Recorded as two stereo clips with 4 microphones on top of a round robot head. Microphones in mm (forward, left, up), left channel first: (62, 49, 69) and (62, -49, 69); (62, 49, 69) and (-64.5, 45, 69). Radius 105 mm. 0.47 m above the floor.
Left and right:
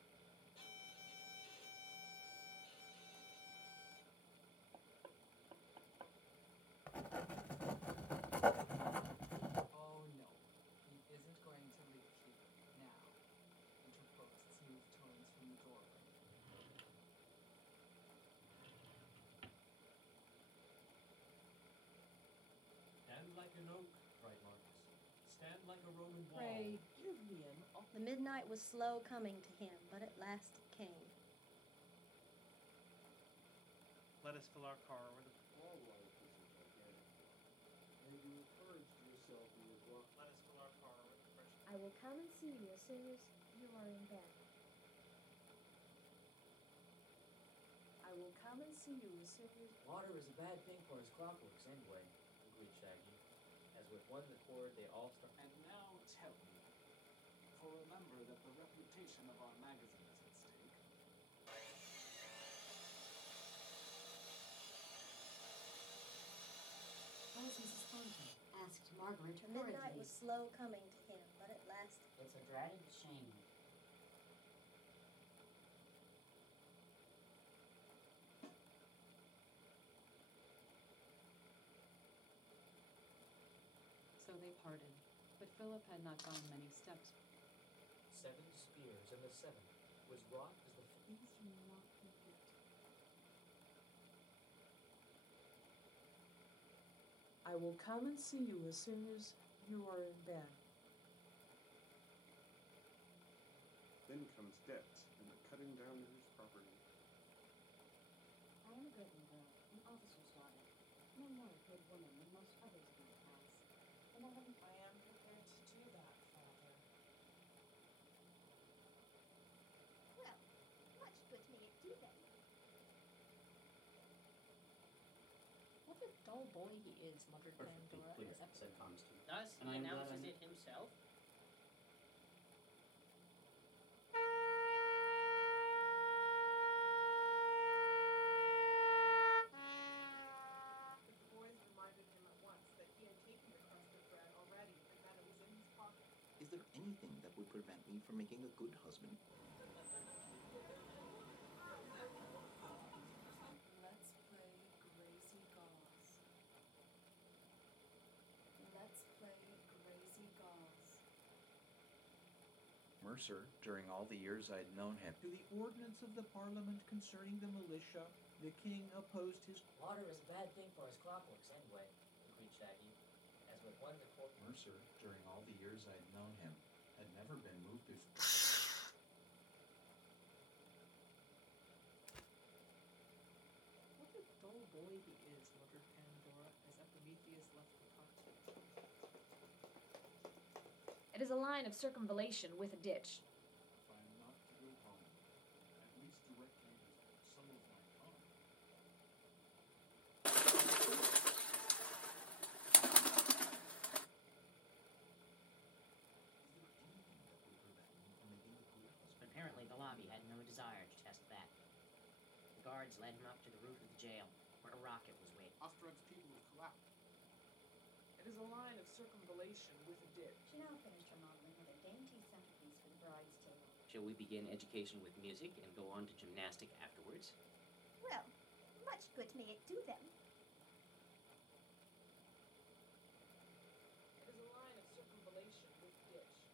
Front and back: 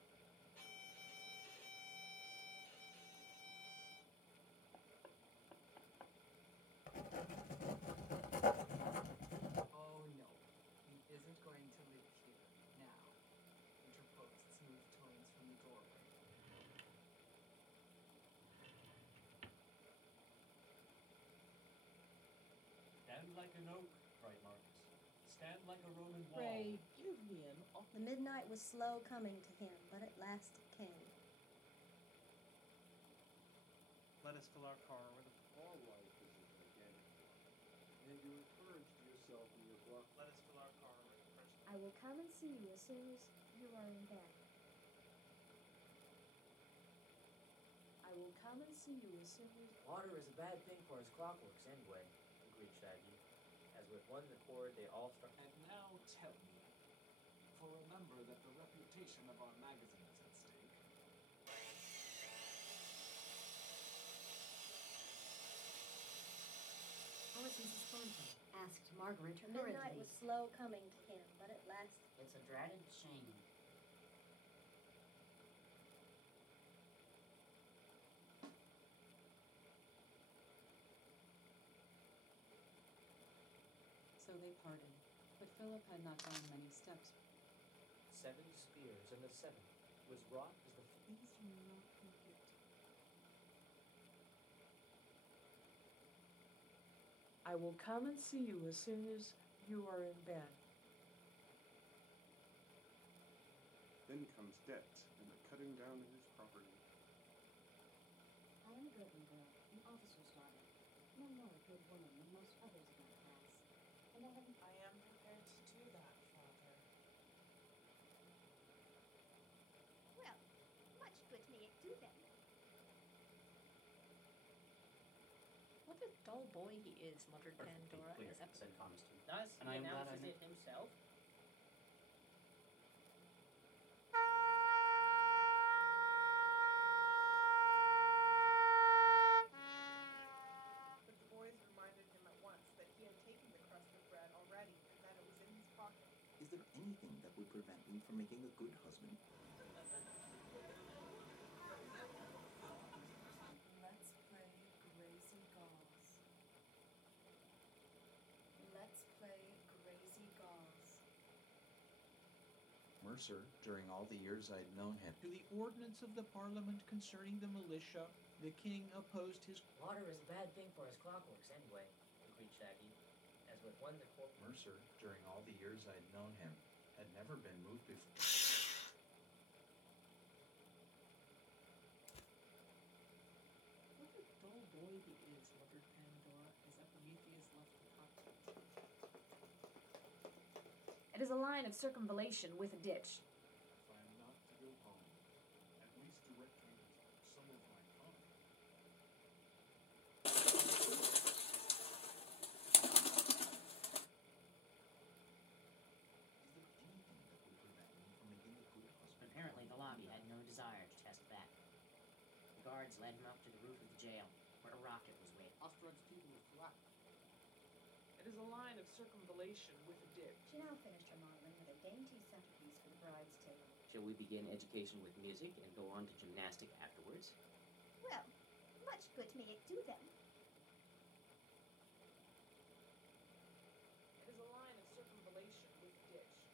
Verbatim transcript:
Oh no, he isn't going to leave here now, interposed smooth tones from the doorway. Stand like an oak, cried Marcus. Stand like a Roman wall. Pray, give him. The midnight was slow coming to him, but at last it came. Let us fill our car with a... All life is a gigantic one, and you encouraged yourself when you brought... Let us fill our car with a fresh... I will come and see you as soon as you are in bed. I will come and see you as soon as... Water is a bad thing for his clockworks anyway, agreed Shaggy. As with one accord, they all struck. And now tell me, for remember that the reputation of our magazine is at stake. How is Missus Thornton? Asked Margaret hurriedly. Midnight was slow coming to him, but at last... It's a dreaded shame. So they parted, but Philip had not gone many steps. Seven spears, and the seventh was wrought as the... These are not complete. I will come and see you as soon as you are in bed. Then comes debt and the cutting down of his property. I am a Goodman girl, an officer's daughter. No more a good woman than most others of my class. And I haven't... I am prepared to do that, Father. Well, much good may it do then. What a dull boy he is, muttered Pandora. Clear, said Thomas too. Thus he announces it himself. But the boys reminded him at once that he had taken the crust of bread already and that it was in his pocket. Is there anything that would prevent me from making a good husband? Let's play Gracie Gauze. Let's play Gracie Gauze. Mercer, during all the years I had known him, to the ordinance of the Parliament concerning the militia, the king opposed his... Water is a bad thing for his clockworks anyway, agreed Shaggy. As with one the court... Mercer, during all the years I had known him, had never been moved before... Dull boy he is, muttered Pandora, as Epimetheus left the cockpit. It is a line of circumvallation with a ditch. If I am not to go home, at least direct me with some of my comment. Is there anything that would prevent me from making a good husband? Apparently the lobby had no desire to test that. The guards led him up to the roof of the jail, where a rocket was waiting. Ostrog's people have collapsed. It is a line of circumvallation with a ditch. She now finished her modeling with a dainty centerpiece for the bride's table. Shall we begin education with music and go on to gymnastic afterwards? Well, much good may it do them. It is a line of circumvallation with a ditch.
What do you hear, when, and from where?
0.6 s a violin: 75° left, 1.8 m
4.7 s knocking: 80° right, 0.7 m
6.9 s writing: 15° left, 0.7 m
9.7 s a woman speaking: 110° left, 1.9 m
16.2 s a drawer: 135° right, 0.5 m
23.1 s a man speaking: 90° left, 2.5 m
26.4 s a man speaking: 65° left, 1.4 m
27.9 s a woman speaking: 20° right, 0.7 m
34.2 s a man speaking: 20° left, 0.8 m
35.5 s a man speaking: 105° left, 1.0 m
40.1 s a man speaking: 130° left, 1.8 m
41.7 s a woman speaking: 150° left, 0.7 m
48.0 s a woman speaking: 45° left, 1.0 m
49.8 s a man speaking: 115° left, 2.5 m
55.4 s a man speaking: 140° left, 1.8 m
61.5 s sawing: 170° left, 0.8 m
67.3 s a woman speaking: 105° left, 1.7 m
69.4 s a woman speaking: 110° right, 1.1 m
72.2 s a man speaking: 85° left, 2.5 m
78.4 s a snare drum: 125° left, 0.9 m
84.2 s a woman speaking: 25° left, 1.0 m
86.2 s crushing: 85° left, 0.9 m
88.1 s a man speaking: 115° left, 2.5 m
91.1 s a woman speaking: 170° left, 1.1 m
97.5 s a woman speaking: 80° left, 0.9 m
104.1 s a man speaking: 125° left, 0.8 m
108.6 s a woman speaking: 120° left, 2 m
114.6 s a woman speaking: 90° left, 2.5 m
120.2 s a woman speaking: 100° left, 0.9 m
125.9 s a woman speaking: 85° left, 1.1 m
127.6 s a man speaking: 90° left, 2.5 m
129.3 s a man speaking: straight behind, 1.3 m
134.1 s a trumpet: 115° left, 0.7 m
139.5 s a trumpet: 55° left, 0.7 m
141.1 s a woman speaking: 115° left, 2.5 m
146.4 s a man speaking: 20° right, 0.8 m
149.3 s laughter: 95° left, 2 m
153.7 s a woman speaking: 75° left, 2.5 m
158.6 s a woman speaking: 100° left, 2 m
163.0 s a man speaking: 30° right, 0.8 m
165.2 s a man speaking: 90° left, 0.7 m
169.8 s a man speaking: 80° left, 2.5 m
174.4 s a man speaking: 105° left, 1.9 m
178.2 s a drill: 35° left, 0.8 m
182.1 s tearing paper: 10° left, 0.5 m
184.0 s a woman speaking: 175° right, 1.1 m
188.2 s running footsteps: 105° left, 1.5 m; by 191.0 s 20° left, 1.3 m
191.1 s a woman speaking: 155° left, 0.8 m
193.8 s a man speaking: 105° left, 2 m
200.2 s a bird: 15° left, 0.6 m
206.4 s a man speaking: 95° left, 3 m
209.2 s a man speaking: 35° left, 1.3 m
215.6 s a man speaking: straight ahead, 1.6 m
218.2 s a woman speaking: 105° right, 1.0 m
220.5 s a woman speaking: 125° left, 2.5 m
223.9 s a man speaking: 175° left, 0.9 m
228.0 s a woman speaking: 50° right, 0.9 m
234.2 s a woman speaking: 115° left, 2.5 m